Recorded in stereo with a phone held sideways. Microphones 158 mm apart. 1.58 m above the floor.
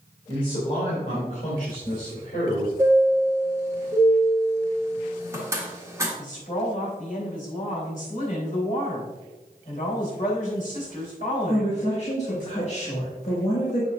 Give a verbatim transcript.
In sublime unconsciousness of heroism, he sprawled off the end of his log and slid into the water, and all his brothers and sisters followed. My reflections were cut short, for one of the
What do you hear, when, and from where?
0.3 s a man speaking: 30° left (ahead or behind), 2.5 m; by 2.7 s 80° left, 4 m
2.8 s a chime: 15° right (ahead or behind), 2 m
6.2 s a woman speaking: 60° left (ahead or behind), 4 m
11.5 s a woman speaking: 45° left (ahead or behind), 1.9 m